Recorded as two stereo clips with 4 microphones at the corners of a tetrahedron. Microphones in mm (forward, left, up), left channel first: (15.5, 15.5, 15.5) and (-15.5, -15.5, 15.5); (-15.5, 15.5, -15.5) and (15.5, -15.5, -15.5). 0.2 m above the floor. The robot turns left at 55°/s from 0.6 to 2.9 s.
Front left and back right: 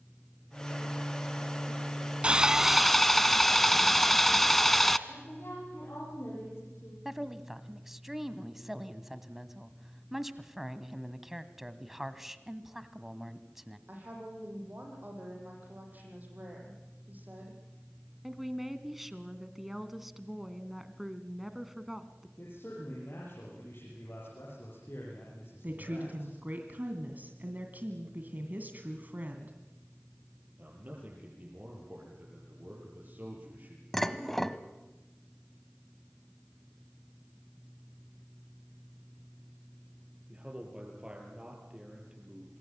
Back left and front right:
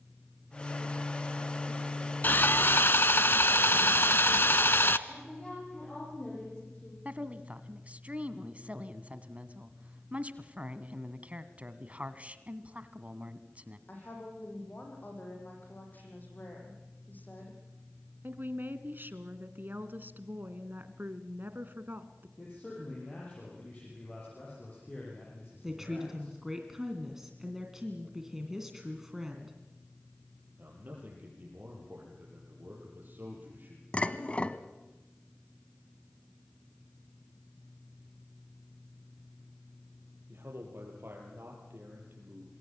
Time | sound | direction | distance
2.2 | sawing | 165° left | 0.7 m
5.1 | a woman speaking | 75° left | 10 m
7.0 | a woman speaking | 60° right | 1.4 m
13.9 | a woman speaking | straight behind | 8 m
18.2 | a woman speaking | 50° right | 1.6 m
22.4 | a man speaking | 75° left | 7.5 m
25.6 | a woman speaking | 120° right | 2 m
30.6 | a man speaking | 90° right | 6.5 m
33.9 | dishes clattering | 125° left | 1.0 m
40.3 | a man speaking | 70° right | 5.5 m